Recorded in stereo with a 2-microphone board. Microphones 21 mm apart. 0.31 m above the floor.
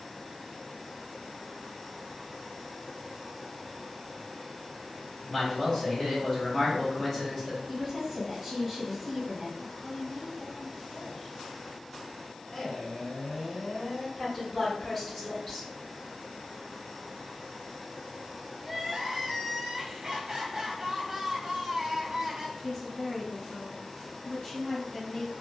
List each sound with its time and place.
5.3 s a man speaking: 30° left (ahead or behind), 1.7 m
7.7 s a woman speaking: 5° left (ahead or behind), 1.2 m
9.6 s a woman speaking: 20° left (ahead or behind), 1.7 m
12.5 s a man speaking: 45° left (ahead or behind), 1.7 m
14.2 s a woman speaking: 10° left (ahead or behind), 1.1 m
18.6 s crying: 35° right (ahead or behind), 1.0 m
22.6 s a woman speaking: 35° left (ahead or behind), 1.3 m